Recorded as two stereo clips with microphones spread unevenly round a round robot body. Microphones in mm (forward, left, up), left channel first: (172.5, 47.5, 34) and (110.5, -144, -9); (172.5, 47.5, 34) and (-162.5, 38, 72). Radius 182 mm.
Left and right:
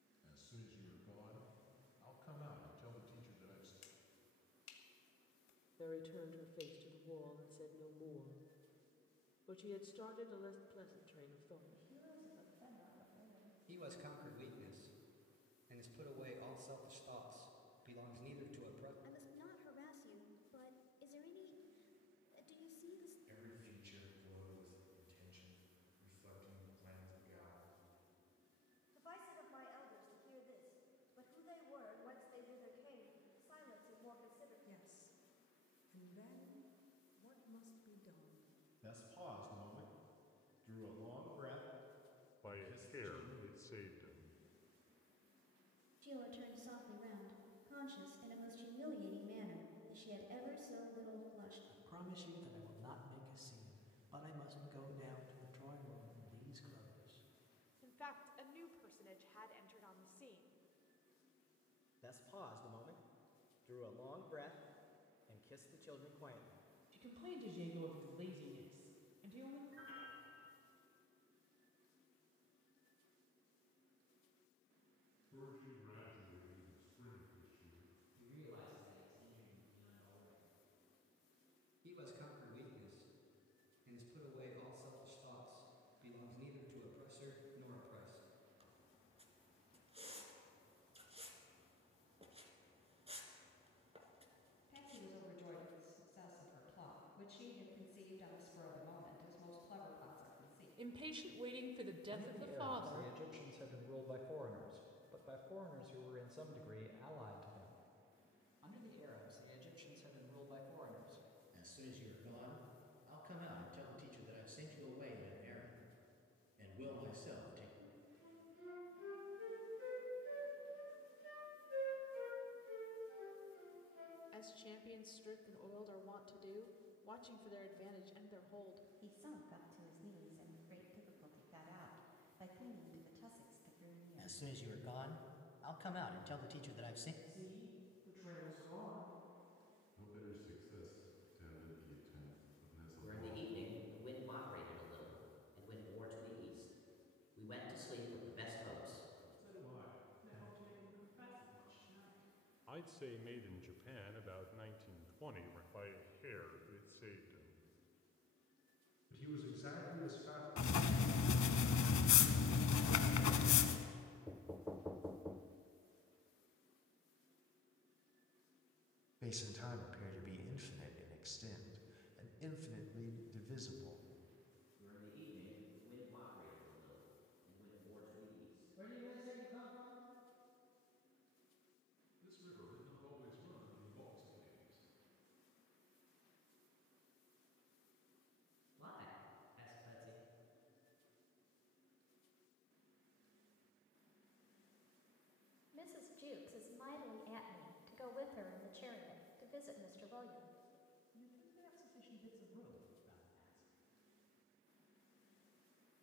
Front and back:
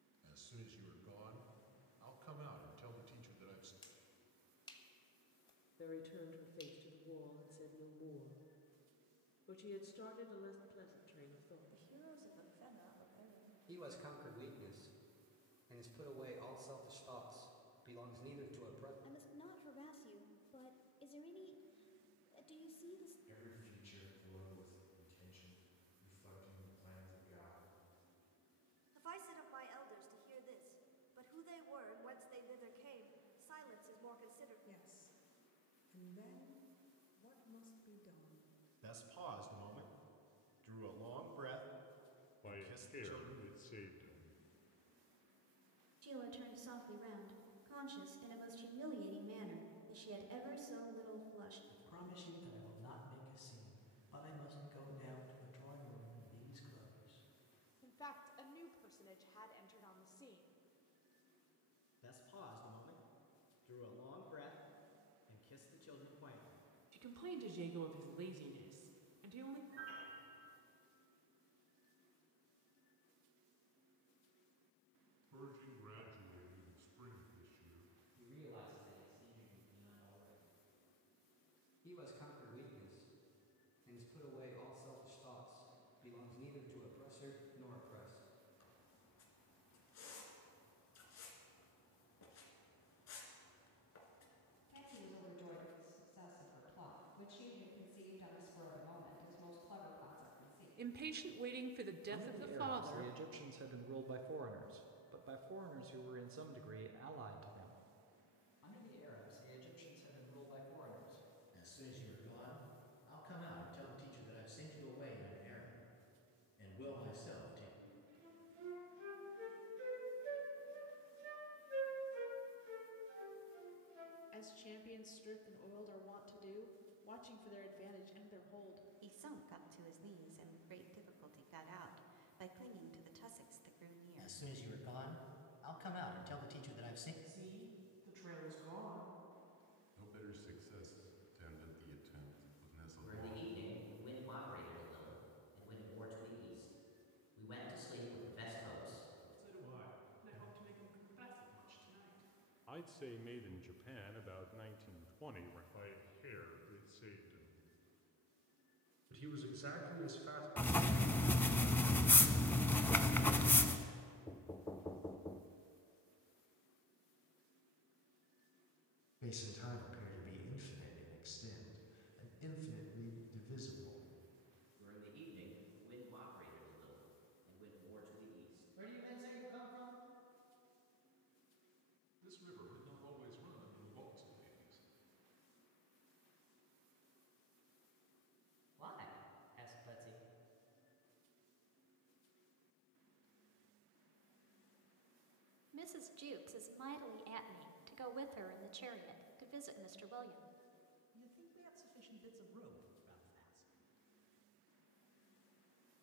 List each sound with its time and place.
0.2 s a man speaking: 150° left, 2 m
3.8 s a finger snap: 75° left, 1.6 m
5.8 s a woman speaking: 5° left, 1.2 m
11.7 s a woman speaking: straight behind, 2 m
13.7 s a man speaking: 95° right, 2 m
19.0 s a woman speaking: 60° left, 1.3 m
23.3 s a man speaking: 70° right, 7 m
28.9 s a woman speaking: 155° left, 1.4 m
34.7 s a woman speaking: 50° left, 2 m
38.8 s a man speaking: straight behind, 1.7 m
42.4 s a man speaking: 10° right, 1.3 m
46.0 s a woman speaking: 135° right, 1.8 m
51.7 s a man speaking: 40° right, 3.5 m
57.8 s a woman speaking: 30° right, 1.1 m
62.0 s a man speaking: 10° right, 1.2 m
66.9 s a woman speaking: 145° right, 1.1 m
69.7 s a piano: 165° right, 3.5 m
75.3 s a man speaking: 150° left, 5 m
78.2 s a man speaking: 115° right, 3.5 m
81.8 s a man speaking: 80° right, 4 m
88.6 s a squeak: 45° right, 2.5 m
94.7 s a woman speaking: 30° left, 3 m
100.8 s a woman speaking: 125° right, 0.9 m
102.1 s a man speaking: 170° right, 1.0 m
108.6 s a man speaking: 45° right, 4 m
111.5 s a man speaking: 60° right, 5.5 m
117.8 s a flute: 165° right, 5 m
124.3 s a woman speaking: 5° left, 1.5 m
129.0 s a woman speaking: 175° right, 1.5 m
134.2 s a man speaking: 5° left, 2.5 m
137.2 s a woman speaking: 165° left, 4 m
140.0 s a man speaking: 140° left, 3 m
143.0 s a man speaking: 10° left, 5 m
149.4 s a woman speaking: 160° right, 5.5 m
152.7 s a man speaking: 65° right, 0.8 m
155.7 s a man speaking: 15° right, 1.7 m
159.1 s a man speaking: 130° left, 3 m
160.6 s writing: 90° left, 0.6 m
164.3 s knocking: 60° right, 0.5 m
169.2 s a man speaking: 25° right, 2.5 m
174.8 s a man speaking: 170° left, 4.5 m
178.8 s a man speaking: 170° left, 5.5 m
182.2 s a man speaking: 170° right, 4.5 m
188.8 s a man speaking: 155° right, 4 m
195.7 s a woman speaking: 165° left, 1.1 m
201.1 s a man speaking: 145° left, 2.5 m